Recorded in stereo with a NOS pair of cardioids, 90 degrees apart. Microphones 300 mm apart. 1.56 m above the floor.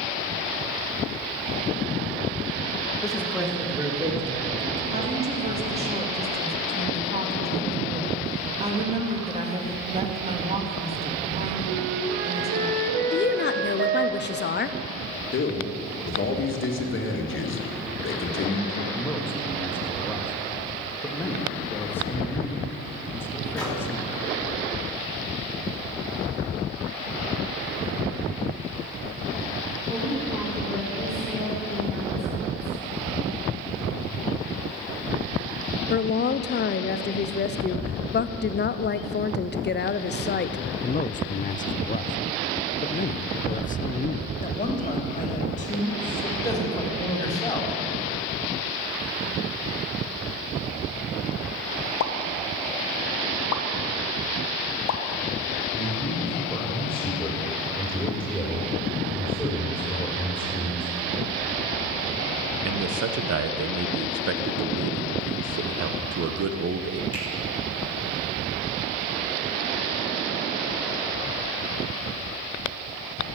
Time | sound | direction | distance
3.0 | a man speaking | 15° left | 2 m
4.9 | a woman speaking | 20° right | 2.5 m
11.7 | a flute | 35° right | 1.9 m
13.1 | a woman speaking | 35° left | 0.8 m
15.3 | a man speaking | 40° left | 2.0 m
18.9 | a man speaking | 5° left | 1.9 m
23.6 | a microwave | 5° left | 5 m
29.9 | a woman speaking | straight ahead | 4.5 m
35.9 | a woman speaking | 35° left | 0.7 m
40.8 | a man speaking | 25° left | 0.5 m
44.4 | a woman speaking | 25° left | 2.5 m
46.4 | a man speaking | 15° left | 3.5 m
52.0 | a pop | 65° left | 1.2 m
55.7 | a man speaking | 5° left | 4.5 m
62.6 | a man speaking | 55° right | 1.2 m
67.1 | a finger snap | 45° right | 6 m